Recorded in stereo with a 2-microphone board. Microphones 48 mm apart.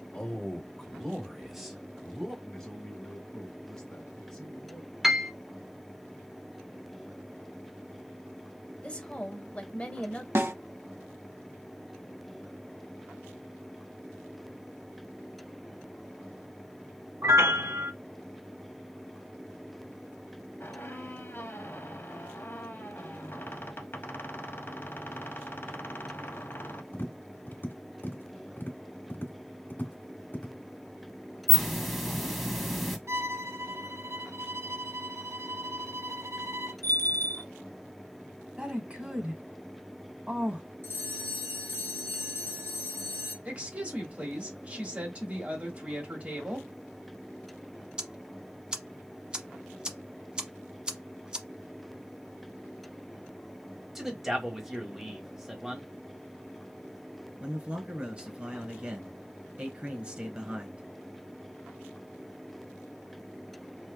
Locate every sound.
0.1 s a man speaking: 20° left (ahead or behind), 1.2 m; by 2.4 s 15° right (ahead or behind), 1.4 m
2.5 s a man speaking: 15° left (ahead or behind), 1.3 m
5.0 s a piano: 10° right (ahead or behind), 0.6 m
8.8 s a woman speaking: 25° left (ahead or behind), 1.2 m
10.3 s a snare drum: 60° right (ahead or behind), 0.9 m
17.2 s a piano: 65° right (ahead or behind), 0.6 m
20.6 s a squeak: 50° left (ahead or behind), 1.0 m
26.9 s tapping: 45° left (ahead or behind), 1.2 m
31.5 s a hiss: centre (ahead or behind), 1.4 m
33.1 s a violin: 70° right (ahead or behind), 0.6 m
36.8 s a bell: 50° left (ahead or behind), 0.8 m
38.6 s a woman speaking: 25° right (ahead or behind), 1.6 m
40.8 s a bell: 45° right (ahead or behind), 1.8 m
43.5 s a woman speaking: 30° right (ahead or behind), 1.7 m
48.0 s ticking: 20° right (ahead or behind), 0.9 m
54.0 s a man speaking: 5° right (ahead or behind), 1.3 m
57.4 s a man speaking: 25° right (ahead or behind), 1.7 m